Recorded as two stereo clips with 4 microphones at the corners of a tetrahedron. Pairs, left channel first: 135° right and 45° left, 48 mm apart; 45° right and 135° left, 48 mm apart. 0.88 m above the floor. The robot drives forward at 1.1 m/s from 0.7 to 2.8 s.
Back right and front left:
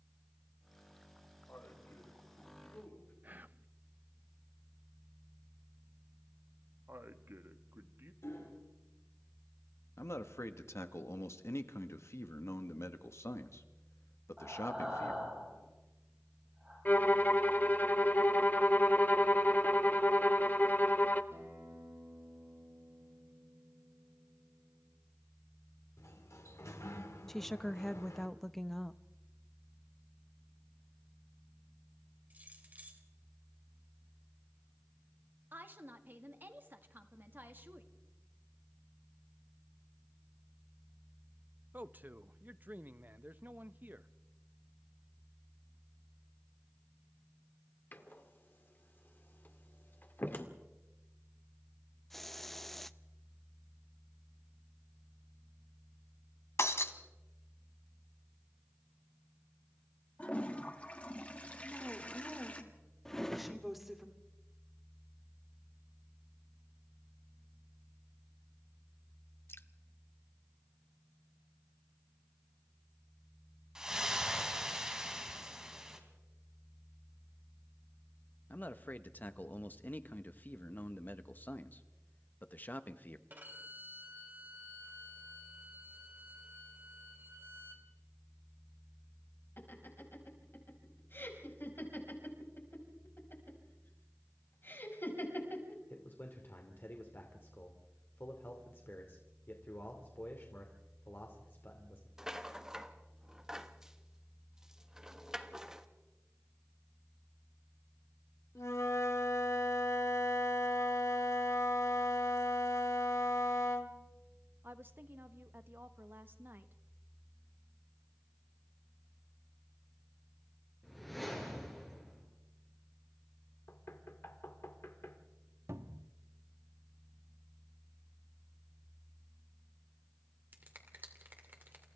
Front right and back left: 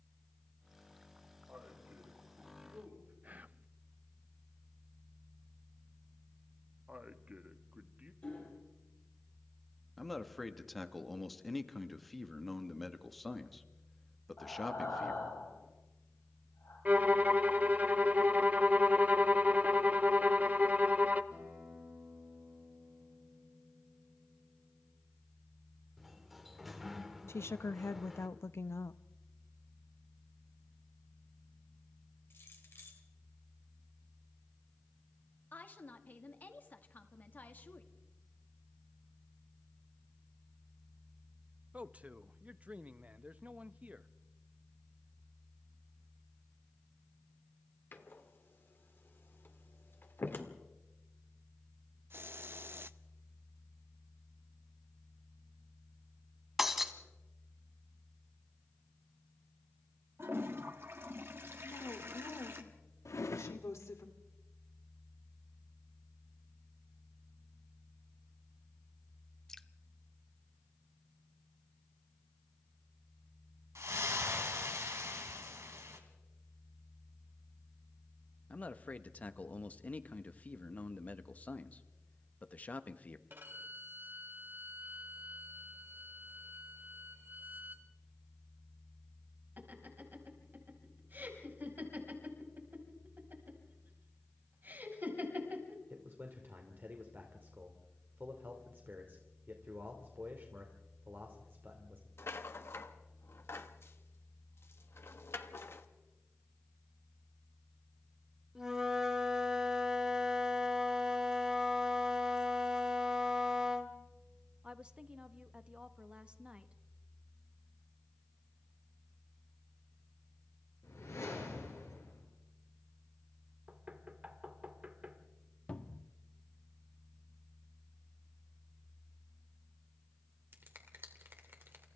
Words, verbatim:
I'm not afraid to tackle almost any kind of fever known to medical science, but the shopping fever. She shook her head without looking up. I shall not pay them any such compliment, I assure you. Oh, two, you're dreaming, man. There's no one here. I'm not afraid to tackle almost any kind of fever known to medical science, but the shopping fever. It was wintertime, and Teddy was back at school, full of health and spirits, yet through all his boyish mirth, the loss of his button was... I was thinking of you at the opera last night.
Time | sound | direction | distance
1.5 | a man speaking | 175° right | 5 m
3.2 | whispering | 85° left | 0.6 m
6.9 | a man speaking | 75° left | 1.3 m
8.2 | hammering | 110° right | 6.5 m
10.0 | a man speaking | 135° right | 1.3 m
14.4 | breathing | 30° right | 9 m
16.9 | a violin | 175° right | 0.8 m
21.3 | a guitar | 75° left | 9 m
26.0 | a sliding door | 140° right | 2 m
27.3 | a woman speaking | 50° right | 0.6 m
32.3 | keys jangling | 10° right | 2.5 m
35.5 | a woman speaking | straight ahead | 1.7 m
41.7 | a man speaking | 80° left | 0.7 m
47.9 | a door slam | 90° right | 1.9 m
52.1 | a hiss | 140° left | 0.6 m
56.6 | breaking glass | 145° right | 1.4 m
60.2 | a toilet flushing | 165° left | 1.7 m
61.6 | a woman speaking | 40° right | 2.5 m
63.0 | a drawer | 55° right | 0.9 m
69.5 | dripping | 125° right | 0.7 m
73.8 | a splash | 120° left | 2.5 m
78.5 | a man speaking | 95° right | 1.0 m
83.3 | a violin | 90° left | 4 m
89.6 | laughter | straight behind | 5 m
95.9 | a man speaking | straight behind | 2 m
102.2 | a rattle | 30° right | 1.2 m
108.5 | a flute | 150° right | 1.7 m
114.6 | a woman speaking | 70° left | 1.2 m
120.8 | a whoosh | 45° right | 4.5 m
123.7 | knocking | 165° right | 1.5 m
125.7 | a cupboard door | 20° left | 0.9 m
130.5 | a finger snap | 95° left | 2.5 m